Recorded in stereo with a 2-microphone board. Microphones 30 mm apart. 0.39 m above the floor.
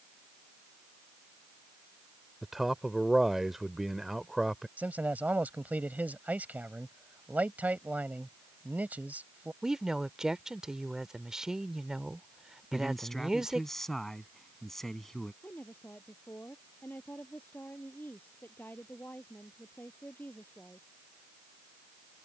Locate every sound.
2.4 s a man speaking: 10° right (ahead or behind)
4.8 s a man speaking: 60° right (ahead or behind)
9.6 s a woman speaking: 20° right (ahead or behind)
12.7 s a man speaking: 10° left (ahead or behind)
15.4 s a woman speaking: 80° left